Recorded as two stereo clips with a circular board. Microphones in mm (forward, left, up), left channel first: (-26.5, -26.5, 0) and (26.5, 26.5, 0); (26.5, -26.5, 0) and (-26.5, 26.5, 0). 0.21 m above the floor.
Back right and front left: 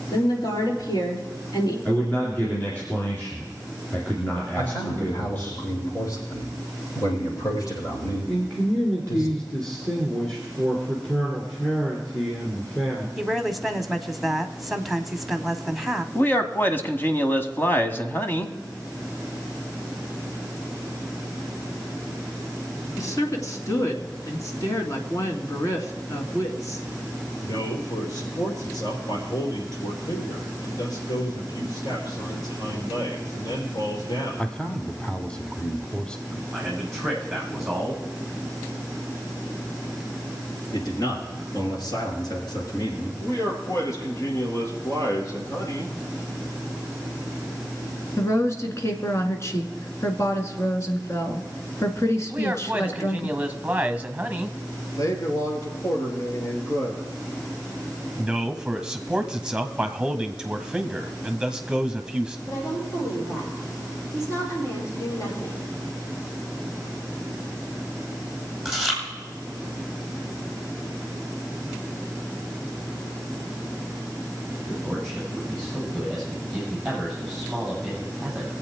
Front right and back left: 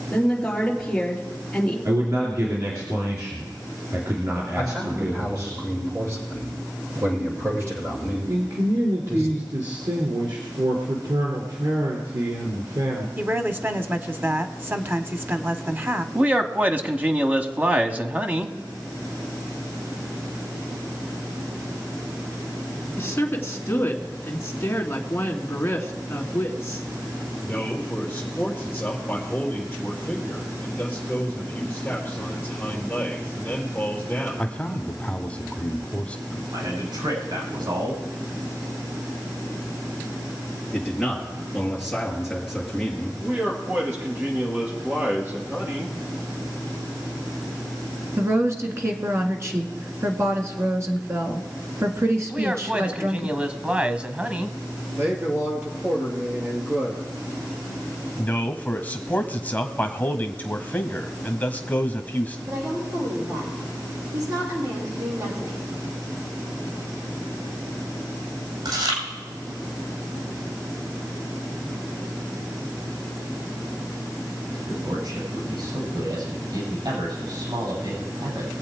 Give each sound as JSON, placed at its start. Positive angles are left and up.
{"t": 0.1, "sound": "a woman speaking", "azimuth_deg": -130, "distance_m": 4.0}
{"t": 1.9, "sound": "a man speaking", "azimuth_deg": 165, "distance_m": 3.5}
{"t": 4.6, "sound": "a man speaking", "azimuth_deg": -170, "distance_m": 7.5}
{"t": 8.3, "sound": "a man speaking", "azimuth_deg": 145, "distance_m": 2.5}
{"t": 13.2, "sound": "a woman speaking", "azimuth_deg": 135, "distance_m": 1.1}
{"t": 16.1, "sound": "a man speaking", "azimuth_deg": -175, "distance_m": 1.1}
{"t": 23.0, "sound": "a woman speaking", "azimuth_deg": -105, "distance_m": 2.0}
{"t": 27.4, "sound": "a man speaking", "azimuth_deg": -130, "distance_m": 4.5}
{"t": 34.4, "sound": "a man speaking", "azimuth_deg": -85, "distance_m": 1.2}
{"t": 36.5, "sound": "a man speaking", "azimuth_deg": 135, "distance_m": 8.0}
{"t": 40.7, "sound": "a man speaking", "azimuth_deg": -140, "distance_m": 4.0}
{"t": 43.2, "sound": "a man speaking", "azimuth_deg": -170, "distance_m": 5.0}
{"t": 48.2, "sound": "a woman speaking", "azimuth_deg": 180, "distance_m": 2.0}
{"t": 52.3, "sound": "a man speaking", "azimuth_deg": 90, "distance_m": 1.3}
{"t": 55.0, "sound": "a man speaking", "azimuth_deg": -170, "distance_m": 3.5}
{"t": 58.2, "sound": "a man speaking", "azimuth_deg": -15, "distance_m": 1.1}
{"t": 62.5, "sound": "a woman speaking", "azimuth_deg": 175, "distance_m": 8.0}
{"t": 68.7, "sound": "chewing", "azimuth_deg": 130, "distance_m": 4.0}
{"t": 74.5, "sound": "a man speaking", "azimuth_deg": 135, "distance_m": 8.0}